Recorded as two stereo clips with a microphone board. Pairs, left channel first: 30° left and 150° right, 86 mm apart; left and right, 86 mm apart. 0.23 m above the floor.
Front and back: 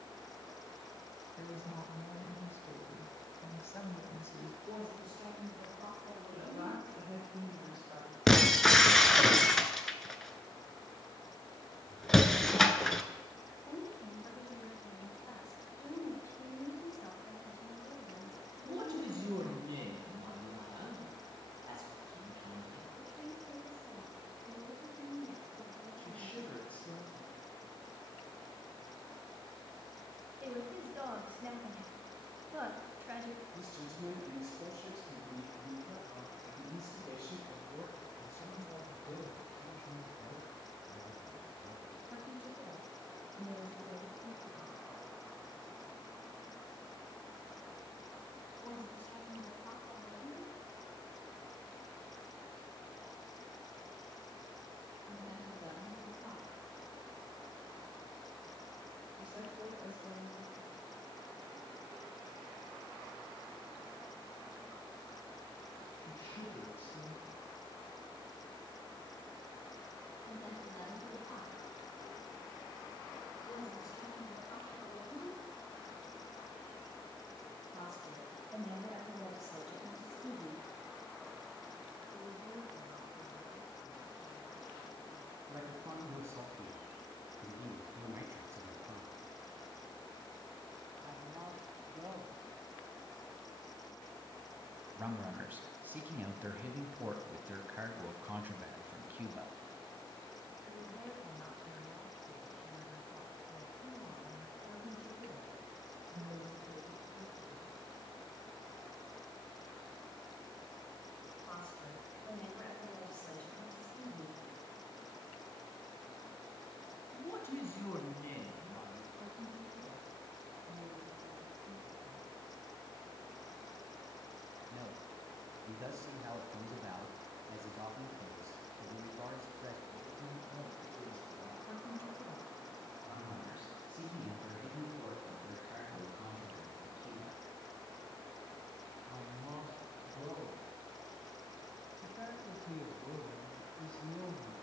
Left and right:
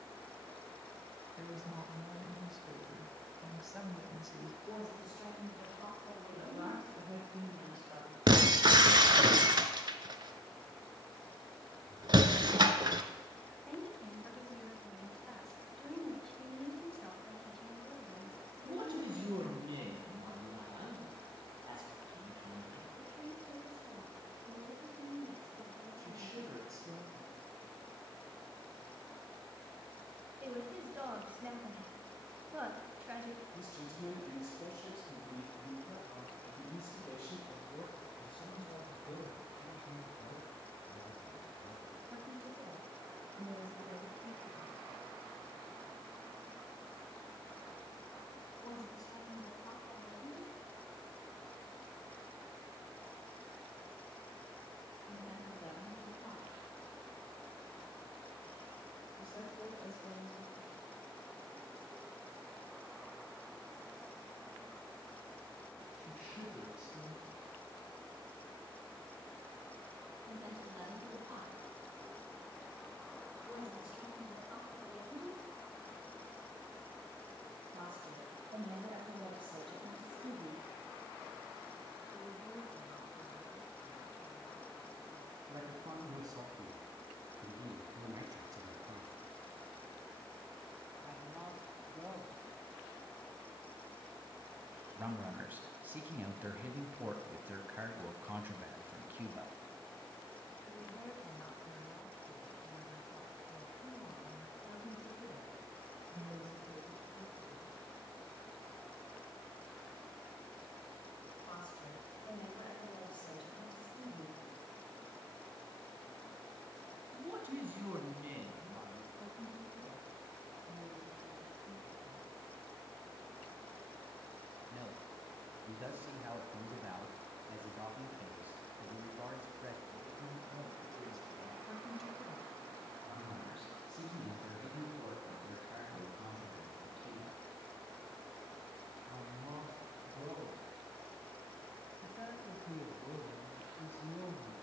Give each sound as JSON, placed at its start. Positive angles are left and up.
{"t": 1.4, "sound": "a woman speaking", "azimuth_deg": -5, "distance_m": 1.3}
{"t": 4.6, "sound": "a woman speaking", "azimuth_deg": -175, "distance_m": 3.0}
{"t": 6.3, "sound": "a woman speaking", "azimuth_deg": -120, "distance_m": 3.0}
{"t": 8.3, "sound": "breaking glass", "azimuth_deg": -55, "distance_m": 0.7}
{"t": 13.7, "sound": "a woman speaking", "azimuth_deg": 10, "distance_m": 1.4}
{"t": 18.6, "sound": "a man speaking", "azimuth_deg": -115, "distance_m": 3.0}
{"t": 23.0, "sound": "a woman speaking", "azimuth_deg": -65, "distance_m": 5.0}
{"t": 26.0, "sound": "a woman speaking", "azimuth_deg": -45, "distance_m": 2.5}
{"t": 30.4, "sound": "a woman speaking", "azimuth_deg": -125, "distance_m": 1.2}
{"t": 33.5, "sound": "a man speaking", "azimuth_deg": 150, "distance_m": 6.0}
{"t": 38.2, "sound": "a man speaking", "azimuth_deg": 95, "distance_m": 2.5}
{"t": 42.0, "sound": "a woman speaking", "azimuth_deg": -95, "distance_m": 1.0}
{"t": 48.6, "sound": "a woman speaking", "azimuth_deg": 90, "distance_m": 1.9}
{"t": 55.1, "sound": "a woman speaking", "azimuth_deg": 150, "distance_m": 5.5}
{"t": 59.2, "sound": "a woman speaking", "azimuth_deg": 130, "distance_m": 5.0}
{"t": 66.0, "sound": "a woman speaking", "azimuth_deg": -15, "distance_m": 1.6}
{"t": 70.2, "sound": "a woman speaking", "azimuth_deg": -35, "distance_m": 5.5}
{"t": 73.4, "sound": "a woman speaking", "azimuth_deg": -20, "distance_m": 3.0}
{"t": 77.7, "sound": "a woman speaking", "azimuth_deg": -65, "distance_m": 5.5}
{"t": 82.1, "sound": "a woman speaking", "azimuth_deg": 160, "distance_m": 2.5}
{"t": 85.5, "sound": "a man speaking", "azimuth_deg": -105, "distance_m": 1.5}
{"t": 91.0, "sound": "a man speaking", "azimuth_deg": -160, "distance_m": 1.1}
{"t": 95.0, "sound": "a man speaking", "azimuth_deg": -120, "distance_m": 1.0}
{"t": 100.7, "sound": "a woman speaking", "azimuth_deg": 95, "distance_m": 1.2}
{"t": 104.6, "sound": "a woman speaking", "azimuth_deg": 175, "distance_m": 5.0}
{"t": 111.5, "sound": "a woman speaking", "azimuth_deg": 105, "distance_m": 3.0}
{"t": 117.1, "sound": "a man speaking", "azimuth_deg": -25, "distance_m": 1.5}
{"t": 119.1, "sound": "a woman speaking", "azimuth_deg": -170, "distance_m": 1.5}
{"t": 124.7, "sound": "a man speaking", "azimuth_deg": -145, "distance_m": 1.2}
{"t": 129.9, "sound": "a man speaking", "azimuth_deg": -45, "distance_m": 3.0}
{"t": 131.6, "sound": "a woman speaking", "azimuth_deg": 5, "distance_m": 1.1}
{"t": 133.0, "sound": "a man speaking", "azimuth_deg": -80, "distance_m": 6.5}
{"t": 139.1, "sound": "a man speaking", "azimuth_deg": -85, "distance_m": 1.9}
{"t": 142.0, "sound": "a man speaking", "azimuth_deg": 90, "distance_m": 1.3}